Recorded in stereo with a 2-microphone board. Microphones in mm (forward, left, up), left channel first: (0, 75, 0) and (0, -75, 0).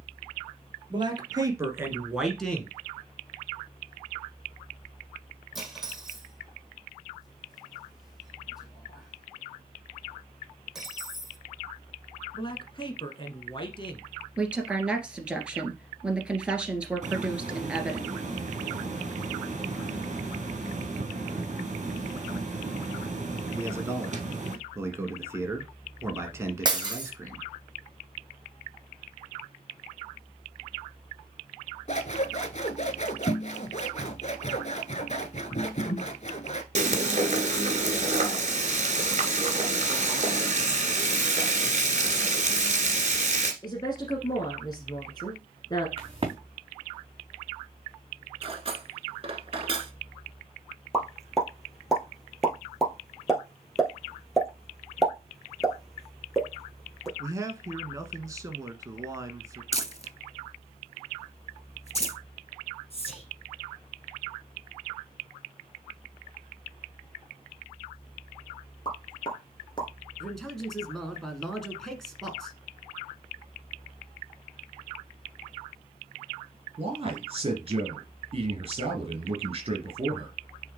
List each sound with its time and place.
0.9 s a man speaking: 30° right (ahead or behind), 2 m; by 2.7 s 15° left (ahead or behind), 1.3 m
5.5 s cutlery clinking: centre (ahead or behind), 3 m
12.3 s a man speaking: 35° left (ahead or behind), 1.2 m
14.4 s a woman speaking: 5° right (ahead or behind), 2.0 m
17.0 s a hiss: 50° right (ahead or behind), 2 m
23.6 s a man speaking: 20° right (ahead or behind), 1.4 m
26.6 s breaking glass: 30° right (ahead or behind), 1.6 m
31.9 s scissors: 50° left (ahead or behind), 0.8 m
36.8 s frying: 50° right (ahead or behind), 1.5 m
43.6 s a woman speaking: 30° left (ahead or behind), 1.3 m
46.0 s a crack: 35° right (ahead or behind), 3 m
48.4 s cutlery clinking: 40° right (ahead or behind), 0.9 m
50.9 s a pop: centre (ahead or behind), 2 m
57.2 s a man speaking: 20° right (ahead or behind), 1.1 m
59.7 s crumpling: 45° left (ahead or behind), 0.6 m
62.9 s whispering: 45° left (ahead or behind), 1.7 m
68.8 s a pop: 30° left (ahead or behind), 1.6 m
70.2 s a man speaking: 5° left (ahead or behind), 1.5 m
76.8 s a man speaking: 40° right (ahead or behind), 2.5 m